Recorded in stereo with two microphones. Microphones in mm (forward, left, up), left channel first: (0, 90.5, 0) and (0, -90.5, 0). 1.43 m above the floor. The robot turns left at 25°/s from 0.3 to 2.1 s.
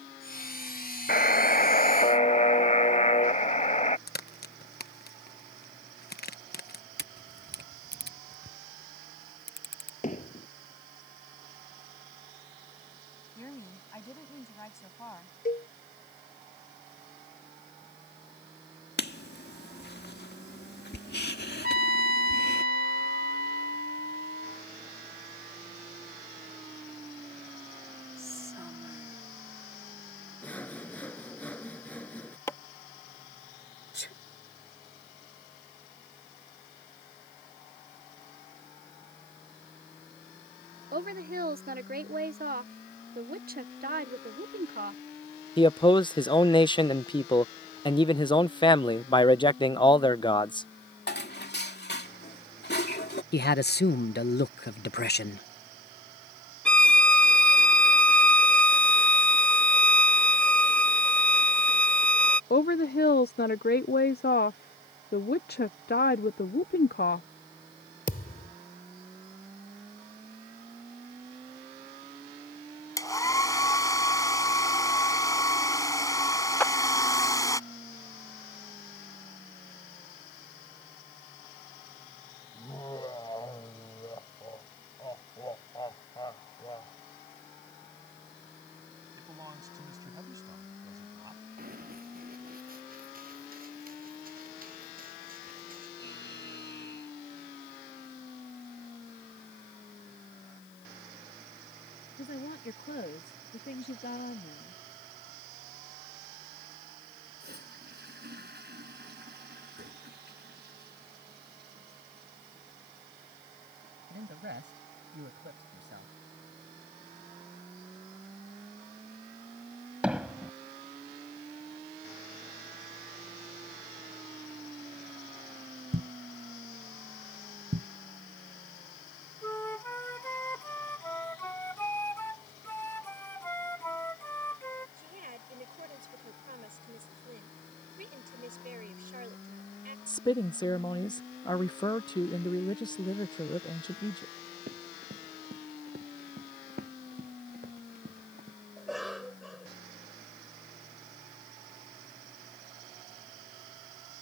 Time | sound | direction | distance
1.1 | a buzzer | 60° left (ahead or behind) | ?
4.1 | a crack | 60° left (ahead or behind) | ?
7.0 | a camera shutter | 65° right (ahead or behind) | ?
10.0 | hammering | 45° left (ahead or behind) | ?
13.3 | a woman speaking | 15° left (ahead or behind) | ?
15.4 | a cowbell | 50° left (ahead or behind) | ?
19.0 | writing | 65° left (ahead or behind) | ?
21.6 | a trumpet | 55° right (ahead or behind) | ?
28.2 | whispering | 15° right (ahead or behind) | ?
30.4 | sawing | 10° left (ahead or behind) | ?
32.5 | chopping | 15° left (ahead or behind) | ?
33.9 | a sneeze | 80° left | ?
40.9 | a woman speaking | 55° right (ahead or behind) | ?
45.6 | a man speaking | 25° left (ahead or behind) | ?
51.1 | dishes clattering | 65° left (ahead or behind) | ?
53.3 | a man speaking | 65° left (ahead or behind) | ?
56.6 | a violin | 5° left (ahead or behind) | ?
62.5 | a woman speaking | 65° left (ahead or behind) | ?
68.1 | a thud | 50° left (ahead or behind) | ?
73.0 | a hair dryer | 20° left (ahead or behind) | ?
76.6 | a clap | 10° left (ahead or behind) | ?
82.5 | laughter | 25° left (ahead or behind) | ?
89.2 | a man speaking | 20° right (ahead or behind) | ?
91.6 | running footsteps | 55° right (ahead or behind) | ?
96.0 | a buzzer | 75° left (ahead or behind) | ?
102.2 | a woman speaking | 65° left (ahead or behind) | ?
107.4 | a toilet flushing | 65° right (ahead or behind) | ?
114.1 | a man speaking | 80° right | ?
120.0 | hammering | 5° right (ahead or behind) | ?
125.9 | a thud | 60° right (ahead or behind) | ?
129.4 | a flute | 10° left (ahead or behind) | ?
135.0 | a woman speaking | 50° right (ahead or behind) | ?
140.1 | a woman speaking | 25° left (ahead or behind) | ?
144.7 | running footsteps | 60° right (ahead or behind) | ?
148.8 | a cough | centre (ahead or behind) | ?